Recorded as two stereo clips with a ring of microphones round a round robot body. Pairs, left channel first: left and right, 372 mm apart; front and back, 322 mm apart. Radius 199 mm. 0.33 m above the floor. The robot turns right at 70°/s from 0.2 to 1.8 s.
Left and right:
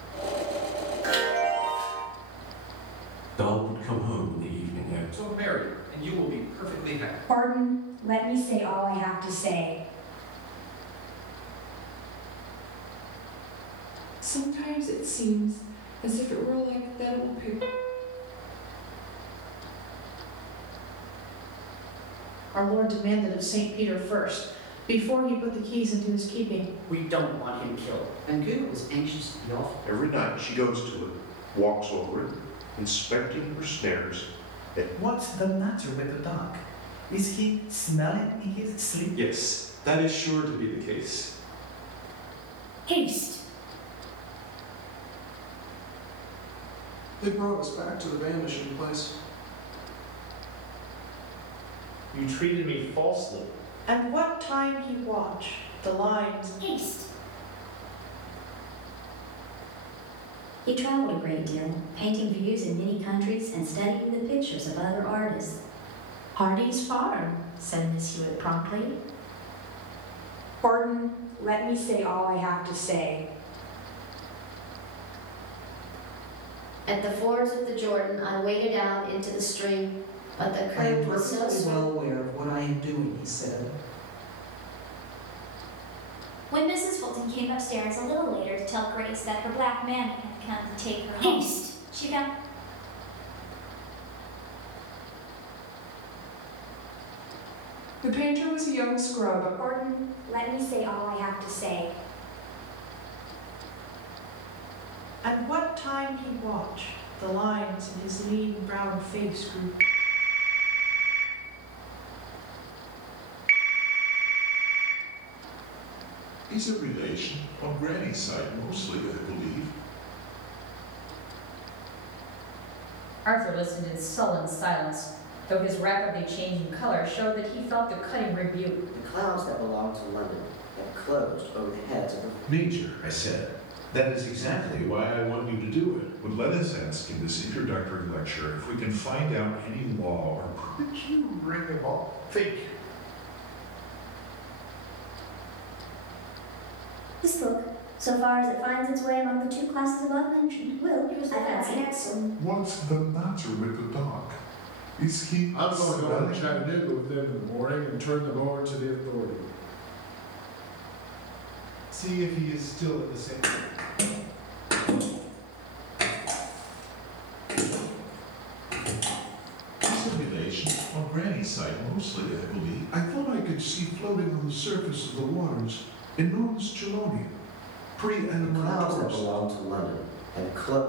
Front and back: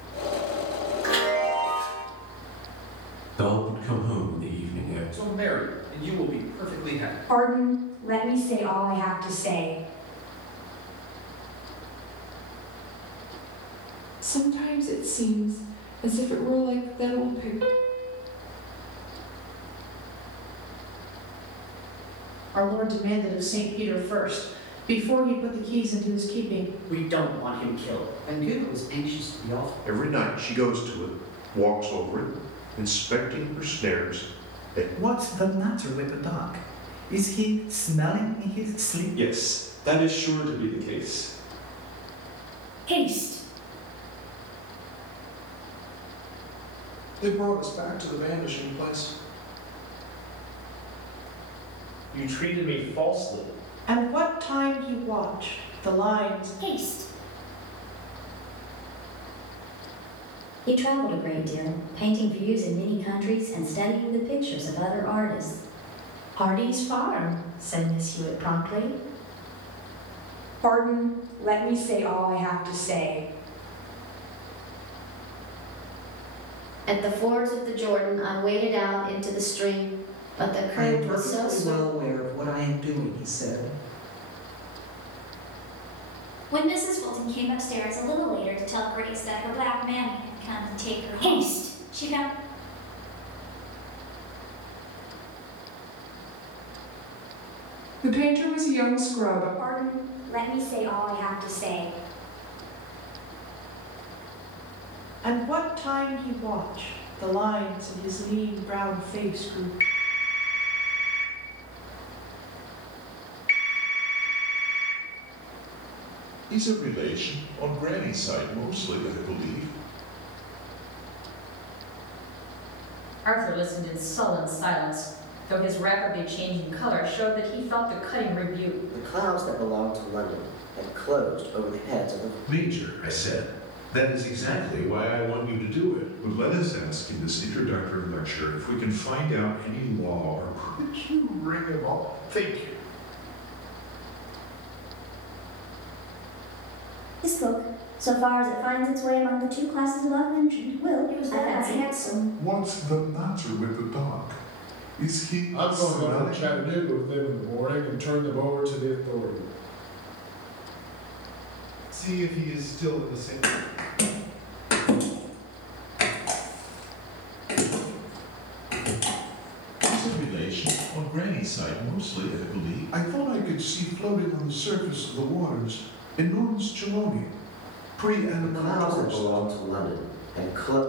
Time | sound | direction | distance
1.0 | a chime | 105° right | 1.4 m
3.4 | a man speaking | 75° right | 2.0 m
5.1 | a man speaking | 115° right | 1.5 m
7.3 | a woman speaking | 25° right | 1.5 m
14.2 | a woman speaking | 50° left | 0.9 m
17.6 | a piano | 160° right | 0.7 m
22.5 | a woman speaking | 160° right | 1.2 m
26.9 | a man speaking | 10° right | 1.4 m
28.3 | a man speaking | 65° right | 1.5 m
29.9 | a man speaking | 140° left | 1.0 m
35.0 | a man speaking | 135° left | 1.1 m
39.2 | a man speaking | 125° right | 1.3 m
42.9 | a woman speaking | 150° right | 1.0 m
47.2 | a woman speaking | 45° left | 1.0 m
52.1 | a man speaking | 35° right | 1.5 m
53.9 | a woman speaking | 145° right | 1.3 m
56.6 | a woman speaking | 70° left | 0.9 m
60.7 | a woman speaking | 65° right | 1.7 m
66.4 | a woman speaking | 85° right | 1.4 m
70.6 | a woman speaking | 170° right | 1.3 m
76.9 | a woman speaking | 150° right | 1.8 m
80.8 | a woman speaking | 155° right | 1.7 m
86.5 | a woman speaking | 40° right | 1.1 m
91.2 | a woman speaking | 125° right | 1.3 m
98.0 | a woman speaking | 160° left | 1.4 m
99.6 | a woman speaking | 170° right | 1.3 m
105.2 | a woman speaking | 80° right | 1.2 m
109.8 | a phone ringing | 60° right | 0.6 m
116.5 | a man speaking | 110° left | 1.1 m
123.2 | a woman speaking | 10° left | 1.8 m
128.9 | a man speaking | 130° left | 1.0 m
132.5 | a man speaking | 15° left | 1.4 m
136.2 | a man speaking | 10° right | 1.1 m
140.8 | a man speaking | 5° left | 1.2 m
147.2 | a woman speaking | 105° right | 1.4 m
151.1 | a woman speaking | 155° right | 1.6 m
152.4 | a man speaking | 165° right | 1.0 m
155.5 | a man speaking | 115° left | 1.2 m
161.9 | a man speaking | 140° right | 1.7 m
163.4 | a thud | 10° right | 0.9 m
169.9 | a man speaking | 65° right | 1.9 m
172.9 | a man speaking | 140° right | 1.2 m
178.4 | a man speaking | 40° right | 1.4 m